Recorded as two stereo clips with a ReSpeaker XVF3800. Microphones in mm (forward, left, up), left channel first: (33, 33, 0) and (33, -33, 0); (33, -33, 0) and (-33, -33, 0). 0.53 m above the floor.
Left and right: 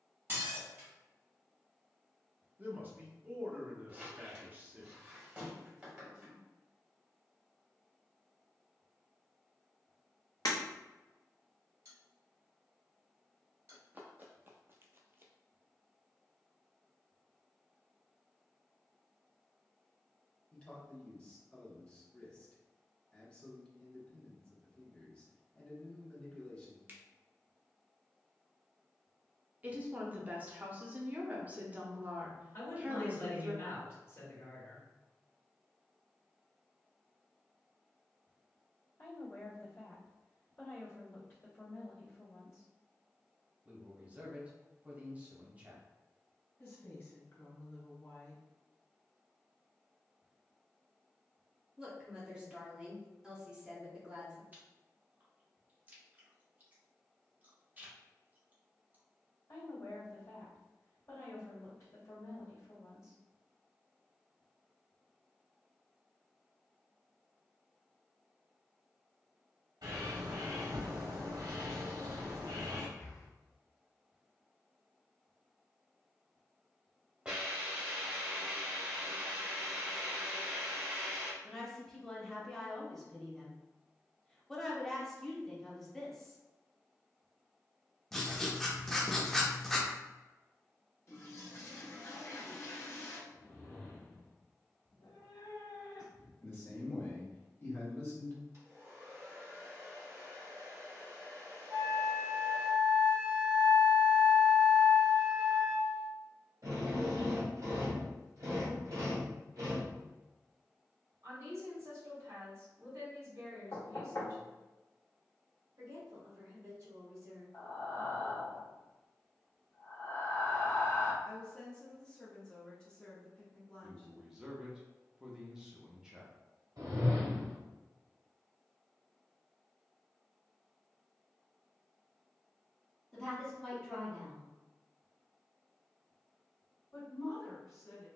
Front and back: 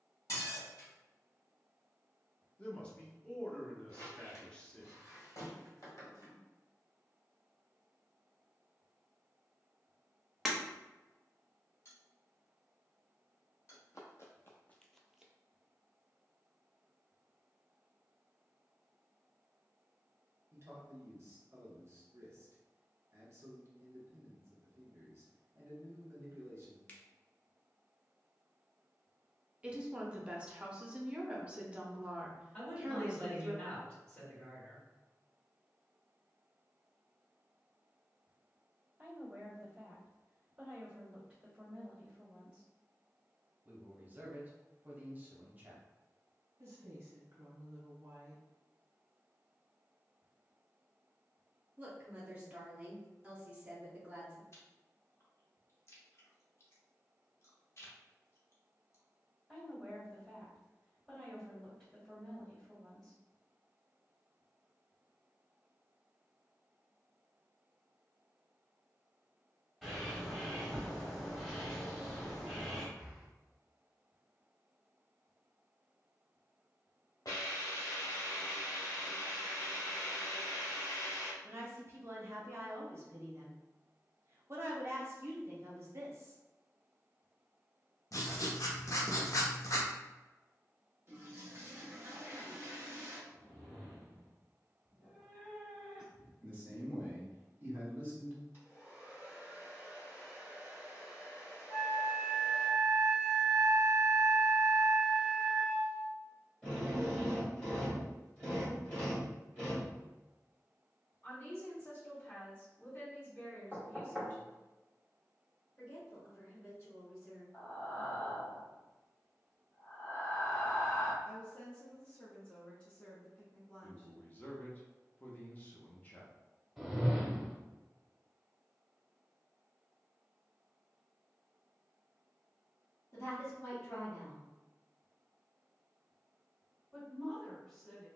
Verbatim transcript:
There must be order in this established system. He taught the use of a loose wrist, absolute independence of the fingers, and a new manipulation. "It is one of the best houses in Europe," said Danglars. "I wouldn't mind letting you out," said the gardener. "I am aware of the fact, but I overlooked the formality for once." "We will reserve it for the ensuing chapter." His face had grown a little white. "Look, mother's darling," Elsie said with a glad smile. "I am aware of the fact, but I overlooked the formality for once." When I see people unhappy, I always pity them. What I would ask you to think of is this. In the same way, he had listened on these ancestral paths, within these barriers of usage, forgetful of her habitual reserve. I will send some of the servants over to serve the picnic lunch. We will reserve it for the ensuing chapter. The path is quite dry now. "But mother," said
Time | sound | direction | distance
0.3 | dishes clattering | 30° right | 1.9 m
2.6 | a man speaking | 60° right | 0.8 m
3.9 | a squeak | 20° right | 1.5 m
10.4 | breaking glass | 95° left | 1.0 m
11.8 | a bell | 45° right | 2.0 m
13.7 | running footsteps | 25° right | 1.1 m
20.5 | a man speaking | 160° left | 1.3 m
26.9 | a finger snap | 50° right | 0.6 m
29.6 | a woman speaking | 125° right | 0.7 m
32.5 | a man speaking | 80° left | 1.6 m
39.0 | a woman speaking | 120° left | 1.6 m
43.6 | a man speaking | 140° right | 0.9 m
46.6 | a woman speaking | 135° left | 1.6 m
51.8 | a woman speaking | 150° right | 0.8 m
54.5 | chewing | 30° right | 0.8 m
59.5 | a woman speaking | 90° left | 1.9 m
69.8 | a bird | 90° right | 1.0 m
73.0 | breathing | 105° left | 0.8 m
77.2 | a hiss | 15° right | 1.1 m
81.4 | a woman speaking | 175° left | 0.9 m
88.1 | writing | 5° left | 0.7 m
91.1 | a toilet flushing | 130° left | 0.9 m
93.3 | a whoosh | 100° left | 1.4 m
94.8 | a cat meowing | 95° left | 1.5 m
96.4 | a man speaking | 130° left | 1.6 m
98.5 | a hair dryer | 45° right | 2.0 m
101.7 | a flute | 30° right | 1.9 m
106.6 | a drill | 70° right | 1.7 m
111.2 | a woman speaking | 45° right | 2.0 m
113.7 | knocking | 100° left | 1.3 m
115.8 | a woman speaking | 50° right | 1.9 m
117.5 | breathing | 55° left | 0.9 m
121.2 | a woman speaking | 35° left | 0.7 m
123.8 | a man speaking | 15° right | 0.7 m
126.8 | a whoosh | 95° right | 0.9 m
133.1 | a woman speaking | 5° left | 1.1 m
136.9 | a woman speaking | 85° left | 1.9 m